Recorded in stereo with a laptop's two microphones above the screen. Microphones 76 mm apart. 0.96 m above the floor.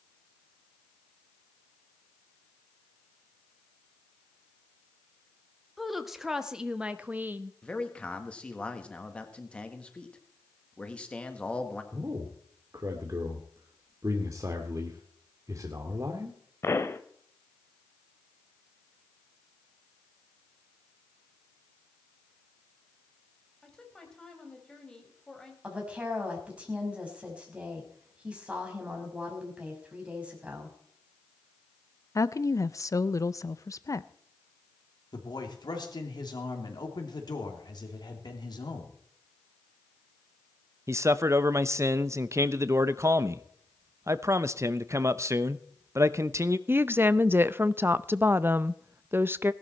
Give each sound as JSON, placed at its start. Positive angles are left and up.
{"t": 5.8, "sound": "a woman speaking", "side_deg": 0, "distance_m": 1.9}
{"t": 7.6, "sound": "a man speaking", "side_deg": 15, "distance_m": 1.6}
{"t": 11.9, "sound": "a man speaking", "side_deg": -45, "distance_m": 2.0}
{"t": 16.6, "sound": "a pop", "side_deg": 35, "distance_m": 0.9}
{"t": 23.6, "sound": "a woman speaking", "side_deg": 10, "distance_m": 4.5}
{"t": 25.6, "sound": "a woman speaking", "side_deg": -15, "distance_m": 5.5}
{"t": 32.1, "sound": "a woman speaking", "side_deg": 45, "distance_m": 0.6}
{"t": 35.1, "sound": "a man speaking", "side_deg": 70, "distance_m": 3.0}
{"t": 40.9, "sound": "a man speaking", "side_deg": -40, "distance_m": 0.8}
{"t": 46.7, "sound": "a woman speaking", "side_deg": -30, "distance_m": 0.6}